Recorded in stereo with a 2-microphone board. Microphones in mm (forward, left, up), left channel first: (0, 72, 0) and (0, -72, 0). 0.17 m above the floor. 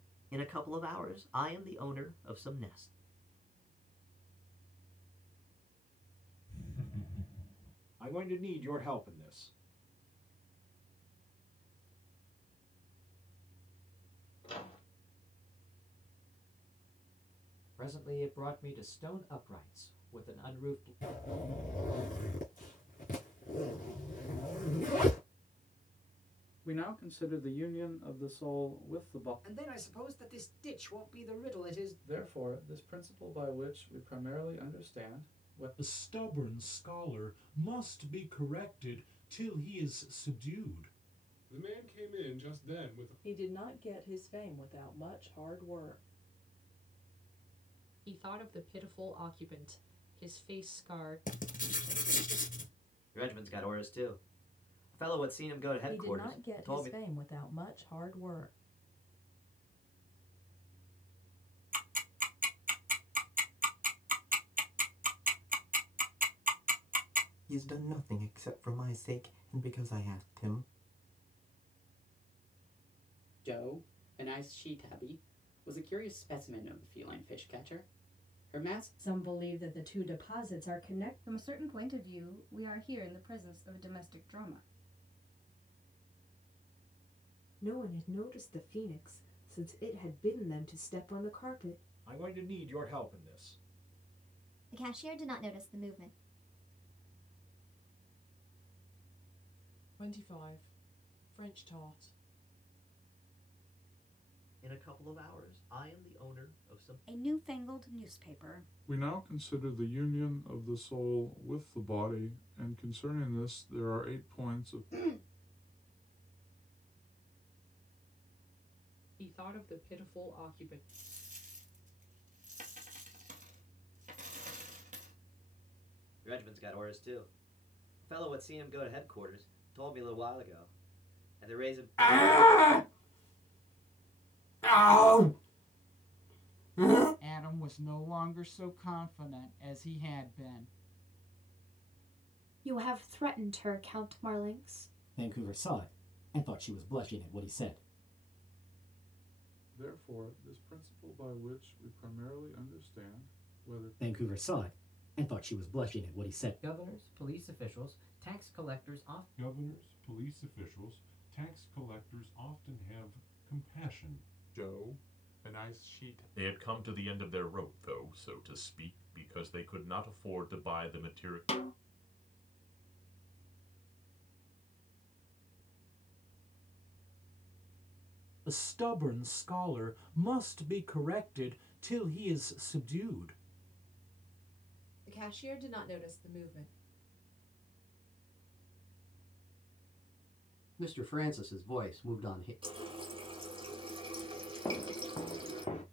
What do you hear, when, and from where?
0.3 s a man speaking: 15° right (ahead or behind), 1.8 m
6.5 s laughter: 25° left (ahead or behind), 4 m
8.0 s a man speaking: 5° right (ahead or behind), 1.5 m
14.4 s a microwave: 35° left (ahead or behind), 2.5 m
17.8 s a man speaking: 20° left (ahead or behind), 1.6 m
21.0 s a zipper: 60° left (ahead or behind), 3 m
26.6 s a man speaking: 10° left (ahead or behind), 2.0 m
29.4 s a man speaking: 5° left (ahead or behind), 2.5 m
32.0 s a man speaking: 45° right (ahead or behind), 2.5 m
35.8 s a man speaking: 35° left (ahead or behind), 3.5 m
41.5 s a man speaking: 50° right (ahead or behind), 2.5 m
43.2 s a woman speaking: 40° left (ahead or behind), 3 m
48.1 s a woman speaking: 35° right (ahead or behind), 1.4 m
51.3 s writing: 65° left (ahead or behind), 0.8 m
53.1 s a man speaking: 15° left (ahead or behind), 1.8 m
55.9 s a woman speaking: 20° left (ahead or behind), 1.0 m
61.7 s ticking: 70° right (ahead or behind), 1.0 m
67.5 s a man speaking: 20° right (ahead or behind), 1.7 m
73.5 s a man speaking: 35° left (ahead or behind), 3 m
79.0 s a woman speaking: 25° left (ahead or behind), 3.5 m
81.3 s a woman speaking: 30° right (ahead or behind), 2.0 m
87.6 s a woman speaking: 30° left (ahead or behind), 1.7 m
92.1 s a man speaking: 30° right (ahead or behind), 1.7 m
94.7 s a woman speaking: 5° right (ahead or behind), 1.5 m
100.0 s a woman speaking: 35° left (ahead or behind), 1.8 m
104.6 s a man speaking: 10° right (ahead or behind), 2.0 m
107.1 s a woman speaking: 5° right (ahead or behind), 1.0 m
108.9 s a man speaking: centre (ahead or behind), 1.9 m
114.9 s throat clearing: 50° left (ahead or behind), 3 m
119.2 s a woman speaking: 25° left (ahead or behind), 3 m
120.9 s a dropped coin: 65° right (ahead or behind), 1.2 m
126.2 s a man speaking: 45° right (ahead or behind), 1.7 m
132.0 s a shout: 15° left (ahead or behind), 1.2 m
137.2 s a woman speaking: 5° left (ahead or behind), 1.2 m
142.7 s a woman speaking: 45° right (ahead or behind), 1.4 m
145.2 s a man speaking: 30° left (ahead or behind), 1.7 m
149.7 s a man speaking: 45° right (ahead or behind), 2 m
154.0 s a man speaking: 5° left (ahead or behind), 2.0 m
156.6 s a man speaking: 15° right (ahead or behind), 2 m
159.4 s a man speaking: 40° left (ahead or behind), 3.5 m
164.6 s a man speaking: 15° left (ahead or behind), 1.1 m
166.4 s a man speaking: 30° right (ahead or behind), 1.6 m
171.5 s a snare drum: 45° left (ahead or behind), 0.7 m
178.5 s a man speaking: 15° right (ahead or behind), 1.0 m
185.1 s a woman speaking: 35° left (ahead or behind), 3 m
190.8 s a man speaking: 35° left (ahead or behind), 2 m
192.6 s a running tap: 40° right (ahead or behind), 1.2 m
194.7 s footsteps: 15° left (ahead or behind), 1.2 m; by 195.8 s 45° left (ahead or behind), 1.2 m